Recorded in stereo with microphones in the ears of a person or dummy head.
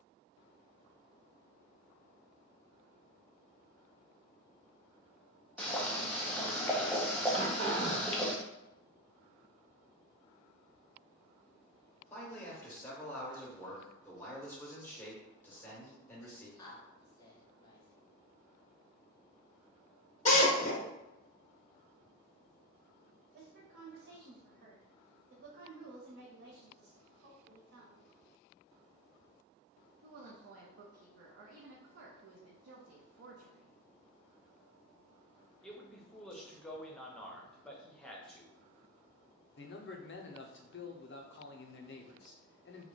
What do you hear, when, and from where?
5.6 s boiling: 10° left (ahead or behind), 0.5 m
7.3 s throat clearing: 55° right (ahead or behind), 1.1 m
12.1 s a man speaking: 10° left (ahead or behind), 1.5 m
16.6 s a woman speaking: 25° left (ahead or behind), 1.1 m
20.2 s a drill: 50° left (ahead or behind), 1.3 m
23.3 s a woman speaking: 60° right (ahead or behind), 1.1 m
30.0 s a woman speaking: 70° right (ahead or behind), 0.7 m
35.6 s a man speaking: 5° left (ahead or behind), 0.7 m
39.6 s a man speaking: 50° left (ahead or behind), 0.5 m